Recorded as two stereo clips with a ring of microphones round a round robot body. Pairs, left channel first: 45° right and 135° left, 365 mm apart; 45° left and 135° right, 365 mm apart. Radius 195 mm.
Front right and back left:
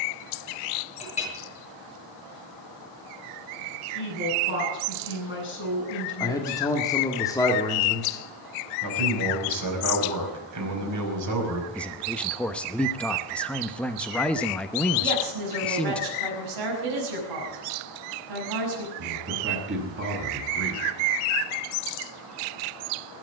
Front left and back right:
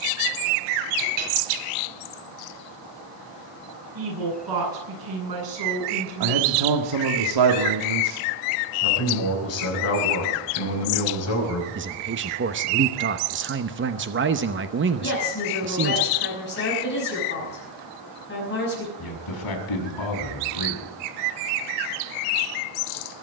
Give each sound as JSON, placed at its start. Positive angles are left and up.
{"t": 1.0, "sound": "a clink", "azimuth_deg": -120, "distance_m": 8.0}
{"t": 4.0, "sound": "a woman speaking", "azimuth_deg": -105, "distance_m": 9.0}
{"t": 6.2, "sound": "a man speaking", "azimuth_deg": -125, "distance_m": 1.7}
{"t": 8.8, "sound": "a man speaking", "azimuth_deg": 95, "distance_m": 5.5}
{"t": 11.8, "sound": "a man speaking", "azimuth_deg": -130, "distance_m": 1.0}
{"t": 15.0, "sound": "a woman speaking", "azimuth_deg": 105, "distance_m": 6.0}
{"t": 19.0, "sound": "a man speaking", "azimuth_deg": 75, "distance_m": 5.0}